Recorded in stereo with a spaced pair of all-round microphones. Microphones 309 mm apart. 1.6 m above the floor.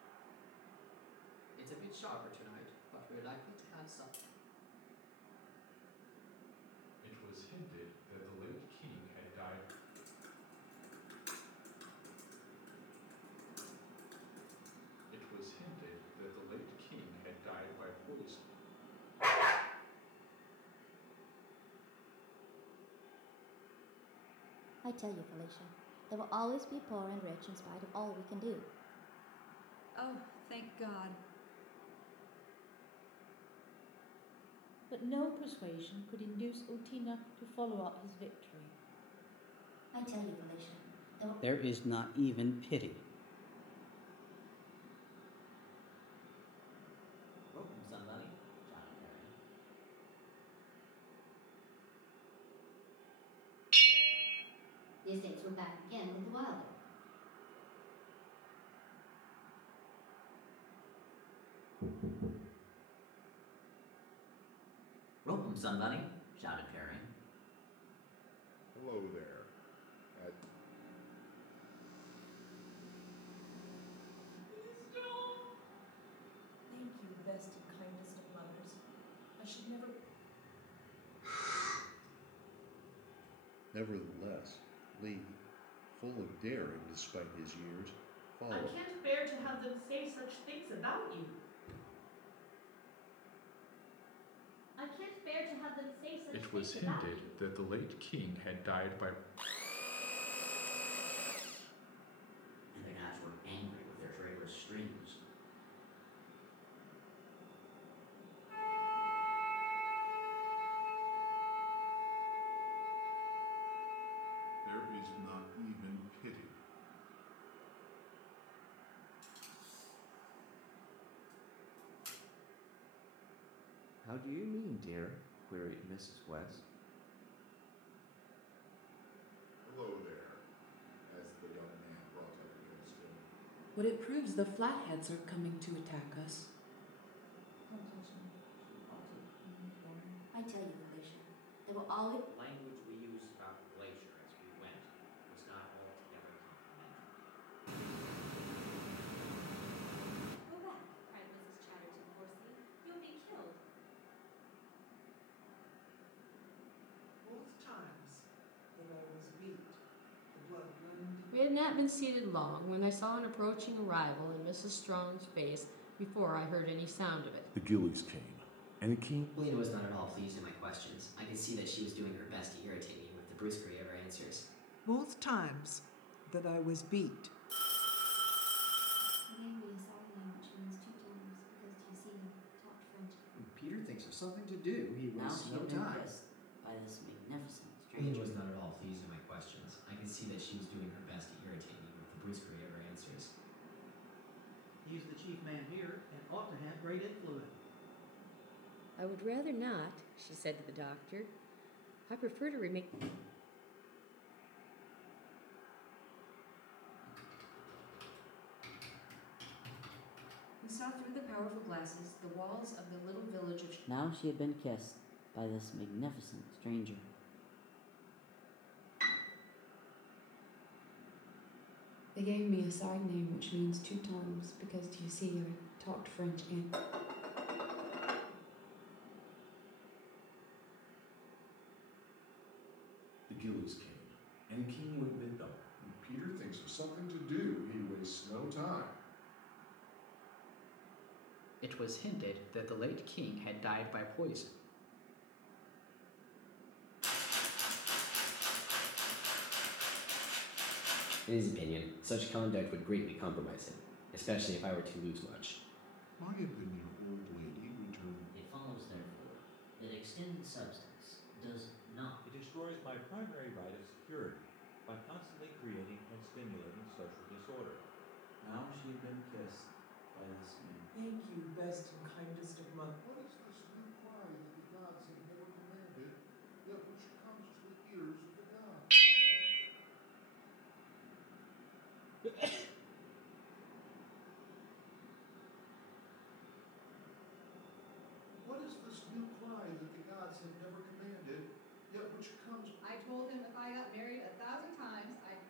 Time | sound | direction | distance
1.6 | a man speaking | 65° right (ahead or behind) | 3 m
4.1 | tapping | 20° left (ahead or behind) | 1.6 m
7.0 | a man speaking | 70° right (ahead or behind) | 6 m
9.7 | typing on a keyboard | 35° right (ahead or behind) | 4 m
15.1 | a man speaking | 65° right (ahead or behind) | 3 m
19.2 | a dog barking | 5° left (ahead or behind) | 2.5 m
24.8 | a woman speaking | 15° right (ahead or behind) | 0.6 m
29.9 | a woman speaking | 55° left (ahead or behind) | 0.9 m
34.9 | a woman speaking | 20° left (ahead or behind) | 1.1 m
39.9 | a woman speaking | 80° right | 4 m
41.4 | a man speaking | 20° left (ahead or behind) | 0.6 m
47.5 | a man speaking | 15° left (ahead or behind) | 2 m
53.7 | a bell | 60° right (ahead or behind) | 0.6 m
55.0 | a woman speaking | 70° right (ahead or behind) | 4 m
61.8 | knocking | 50° right (ahead or behind) | 0.7 m
65.2 | a man speaking | 60° right (ahead or behind) | 2.5 m
68.8 | a man speaking | 35° left (ahead or behind) | 0.7 m
70.4 | a microwave | 75° right (ahead or behind) | 1.6 m
74.5 | crying | 60° right (ahead or behind) | 5.5 m
76.7 | a woman speaking | 55° left (ahead or behind) | 2.5 m
80.0 | breathing | 45° right (ahead or behind) | 5.5 m
83.7 | a man speaking | 30° right (ahead or behind) | 0.9 m
88.5 | a woman speaking | 55° right (ahead or behind) | 4 m
91.7 | a cupboard door | 65° left (ahead or behind) | 2.5 m
94.8 | a woman speaking | 75° right (ahead or behind) | 2.5 m
96.3 | a man speaking | 50° left (ahead or behind) | 1.0 m
99.4 | a blender | 5° left (ahead or behind) | 0.5 m
102.7 | a man speaking | 45° right (ahead or behind) | 4 m
108.5 | a flute | 40° right (ahead or behind) | 5 m
114.7 | a man speaking | 80° right | 1.7 m
119.2 | tape being pulled | 60° right (ahead or behind) | 4.5 m
124.0 | a man speaking | 15° right (ahead or behind) | 0.7 m
129.7 | a man speaking | 65° right (ahead or behind) | 3 m
133.8 | a woman speaking | 45° left (ahead or behind) | 1.5 m
137.7 | a woman speaking | 65° right (ahead or behind) | 3.5 m
140.3 | a woman speaking | 75° right (ahead or behind) | 3 m
142.3 | a man speaking | 45° right (ahead or behind) | 4 m
147.7 | a hiss | 65° right (ahead or behind) | 1.0 m
150.5 | a woman speaking | 70° right (ahead or behind) | 4 m
157.2 | a woman speaking | 40° right (ahead or behind) | 5 m
161.3 | a woman speaking | 75° right (ahead or behind) | 0.9 m
167.6 | a man speaking | 10° right (ahead or behind) | 0.6 m
169.4 | a man speaking | 75° right (ahead or behind) | 3.5 m
174.9 | a woman speaking | 70° left (ahead or behind) | 0.5 m
177.5 | a phone ringing | 55° right (ahead or behind) | 4 m
179.3 | a woman speaking | 65° right (ahead or behind) | 4 m
183.3 | a man speaking | 75° left (ahead or behind) | 2.5 m
185.2 | a man speaking | 85° right | 2.0 m
188.0 | a man speaking | 50° right (ahead or behind) | 5.5 m
194.8 | a man speaking | 50° right (ahead or behind) | 1.2 m
199.0 | a woman speaking | 35° right (ahead or behind) | 0.6 m
202.9 | a drawer | 30° right (ahead or behind) | 1.9 m
207.1 | typing on a keyboard | 55° right (ahead or behind) | 3.5 m
210.6 | a woman speaking | 60° left (ahead or behind) | 1.5 m
213.9 | a man speaking | 20° left (ahead or behind) | 0.5 m
219.0 | a piano | 30° right (ahead or behind) | 3 m
222.2 | a woman speaking | 25° left (ahead or behind) | 1.9 m
226.7 | dishes clattering | 10° left (ahead or behind) | 2.0 m
233.3 | a man speaking | 60° right (ahead or behind) | 3 m
235.8 | a man speaking | 40° right (ahead or behind) | 3.5 m
241.6 | a man speaking | 65° left (ahead or behind) | 1.3 m
247.0 | a rattle | 80° right | 3.5 m
251.3 | a man speaking | 5° left (ahead or behind) | 0.9 m
256.2 | a man speaking | 75° left (ahead or behind) | 1.2 m
258.3 | a man speaking | 70° right (ahead or behind) | 5.5 m
262.2 | a man speaking | 15° left (ahead or behind) | 1.2 m
268.4 | a man speaking | 60° right (ahead or behind) | 4 m
270.9 | a woman speaking | 75° right (ahead or behind) | 4 m
273.0 | a man speaking | 85° right | 4 m
278.9 | a bell | 55° right (ahead or behind) | 0.7 m
282.2 | a sneeze | 25° right (ahead or behind) | 0.6 m
288.4 | a man speaking | 55° right (ahead or behind) | 3.5 m
292.8 | a woman speaking | 50° right (ahead or behind) | 4.5 m